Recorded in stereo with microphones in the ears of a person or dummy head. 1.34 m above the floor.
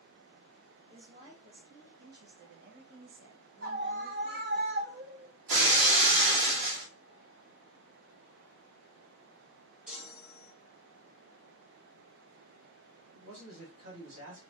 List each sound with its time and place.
0.9 s a woman speaking: 40° right (ahead or behind), 1.5 m; by 4.6 s 45° right (ahead or behind), 1.0 m
3.6 s a scream: 55° right (ahead or behind), 1.1 m
5.5 s breaking glass: 60° right (ahead or behind), 1.4 m
9.9 s a chime: 5° right (ahead or behind), 1.1 m
13.1 s a man speaking: 75° right (ahead or behind), 1.4 m